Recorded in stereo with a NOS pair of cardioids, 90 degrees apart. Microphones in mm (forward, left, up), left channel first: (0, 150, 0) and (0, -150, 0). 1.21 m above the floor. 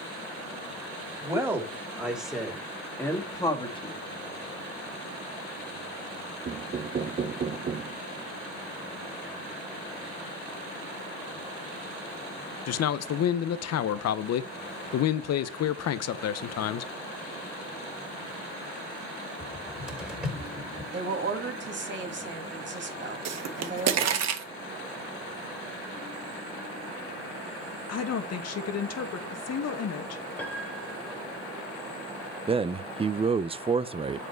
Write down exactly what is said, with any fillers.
Wealth, I said, and poverty. Just now it's the wind in the tower, probably. The wind plays queer pranks up there sometimes. They were ordered to save San Francisco. And they were... I don't think she could interpret a single image. Then he rose forthright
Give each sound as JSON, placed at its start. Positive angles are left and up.
{"t": 1.2, "sound": "a woman speaking", "azimuth_deg": -10, "distance_m": 3.0}
{"t": 6.5, "sound": "knocking", "azimuth_deg": -30, "distance_m": 0.9}
{"t": 12.7, "sound": "a man speaking", "azimuth_deg": 55, "distance_m": 0.7}
{"t": 19.4, "sound": "a cupboard door", "azimuth_deg": 0, "distance_m": 2.5}
{"t": 20.9, "sound": "a woman speaking", "azimuth_deg": -40, "distance_m": 2.5}
{"t": 23.2, "sound": "a pop", "azimuth_deg": -60, "distance_m": 1.4}
{"t": 27.9, "sound": "a woman speaking", "azimuth_deg": 55, "distance_m": 1.6}
{"t": 30.4, "sound": "a piano", "azimuth_deg": 5, "distance_m": 1.5}
{"t": 32.5, "sound": "a man speaking", "azimuth_deg": -20, "distance_m": 0.6}